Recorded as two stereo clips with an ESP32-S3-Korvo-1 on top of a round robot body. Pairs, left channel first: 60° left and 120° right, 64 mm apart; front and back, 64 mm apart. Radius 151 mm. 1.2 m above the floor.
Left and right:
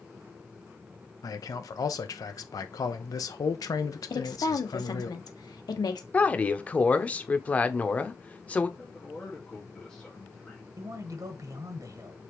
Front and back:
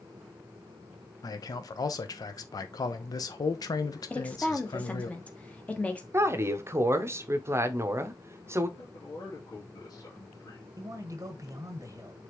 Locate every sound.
1.2 s a man speaking: 30° left, 0.7 m
4.1 s a woman speaking: 70° left, 1.0 m
6.1 s a woman speaking: 130° left, 0.7 m
8.8 s a man speaking: 20° right, 1.7 m
10.8 s a man speaking: 145° right, 1.6 m